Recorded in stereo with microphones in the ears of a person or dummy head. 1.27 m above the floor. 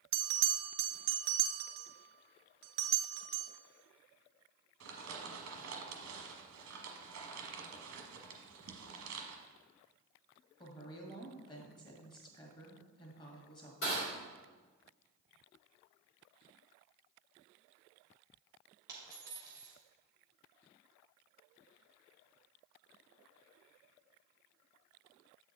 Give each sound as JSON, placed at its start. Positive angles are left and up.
{"t": 0.1, "sound": "a bell", "side_deg": -60, "distance_m": 0.5}
{"t": 4.8, "sound": "crumpling", "side_deg": -80, "distance_m": 1.2}
{"t": 10.6, "sound": "a woman speaking", "side_deg": 20, "distance_m": 1.2}
{"t": 13.8, "sound": "crushing", "side_deg": 65, "distance_m": 3.0}
{"t": 18.9, "sound": "a dropped coin", "side_deg": -10, "distance_m": 1.2}